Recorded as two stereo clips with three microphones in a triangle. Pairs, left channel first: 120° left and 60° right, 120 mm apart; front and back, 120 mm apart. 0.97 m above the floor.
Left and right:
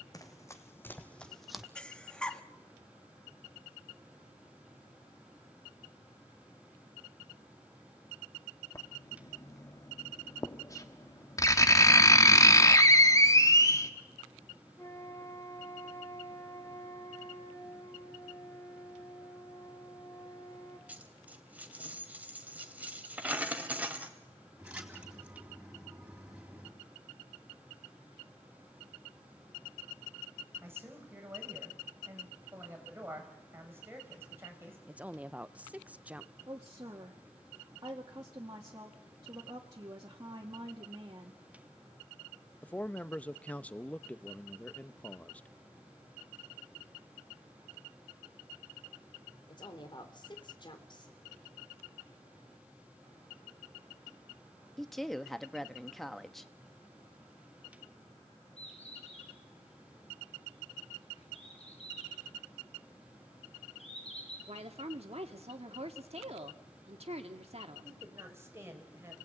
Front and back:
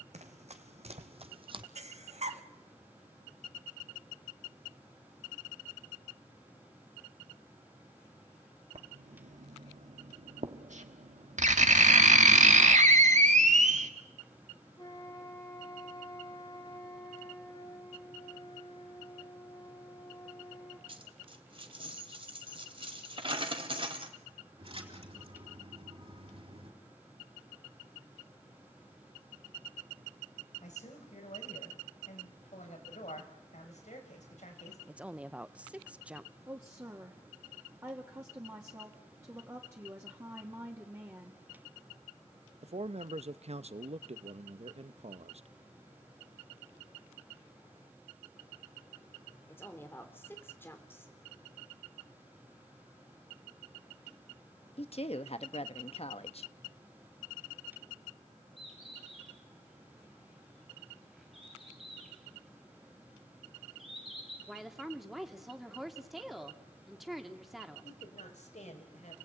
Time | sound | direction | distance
0.1 | running footsteps | 175° left | 2.5 m
1.8 | breathing | 160° right | 1.4 m
8.8 | writing | 175° right | 1.5 m
14.8 | a flute | 55° left | 3 m
20.9 | a dropped coin | 140° right | 2 m
24.6 | a splash | 140° right | 4 m
30.6 | a man speaking | 10° left | 6.5 m
34.9 | a woman speaking | 120° right | 0.8 m
36.5 | a woman speaking | 115° right | 2 m
42.6 | a man speaking | 160° right | 0.8 m
49.5 | a woman speaking | 70° left | 4 m
54.8 | a woman speaking | 30° left | 1.1 m
58.6 | a bird | 90° left | 6.5 m
64.5 | a woman speaking | 90° right | 1.8 m
67.8 | a woman speaking | 10° left | 4.5 m